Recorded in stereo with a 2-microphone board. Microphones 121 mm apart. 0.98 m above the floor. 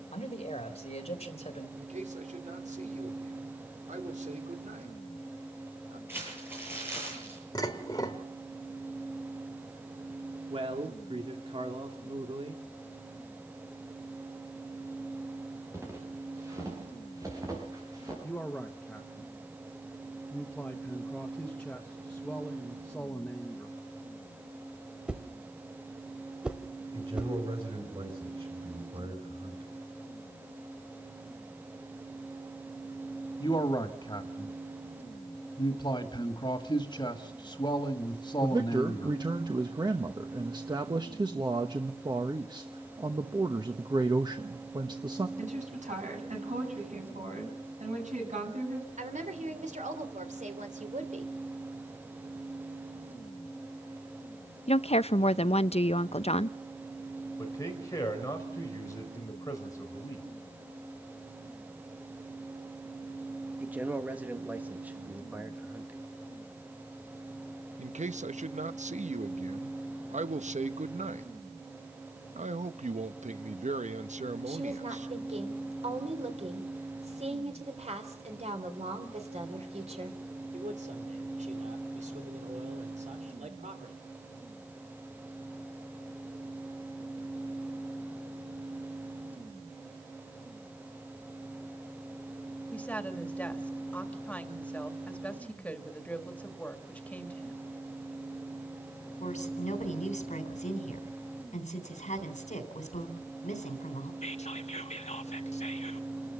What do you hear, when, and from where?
0.1 s a man speaking: 55° left (ahead or behind), 3.5 m
1.8 s a man speaking: 80° right, 3 m
6.1 s crumpling: 20° right (ahead or behind), 10 m
7.5 s dishes clattering: 30° left (ahead or behind), 1.9 m
10.5 s a man speaking: 50° right (ahead or behind), 2.0 m
15.7 s footsteps: 25° right (ahead or behind), 7 m; by 18.1 s 30° right (ahead or behind), 10 m
18.2 s a man speaking: 10° left (ahead or behind), 1.2 m
25.1 s a whoosh: 10° right (ahead or behind), 0.8 m
26.9 s a man speaking: 45° right (ahead or behind), 5.5 m
33.4 s a man speaking: 40° left (ahead or behind), 1.8 m
38.4 s a man speaking: 35° right (ahead or behind), 1.1 m
45.4 s a woman speaking: 80° right, 9 m
49.0 s a woman speaking: 85° right, 3 m
54.7 s a woman speaking: 60° left (ahead or behind), 0.6 m
57.4 s a man speaking: 25° left (ahead or behind), 4.5 m
63.6 s a man speaking: 15° right (ahead or behind), 1.7 m
67.8 s a man speaking: 75° right (ahead or behind), 0.9 m
74.5 s a woman speaking: 60° right (ahead or behind), 3.5 m
80.5 s a man speaking: 80° right, 4 m
92.7 s a woman speaking: 10° left (ahead or behind), 1.8 m
99.2 s a woman speaking: 80° left, 3.5 m
104.2 s whispering: 70° left (ahead or behind), 1.4 m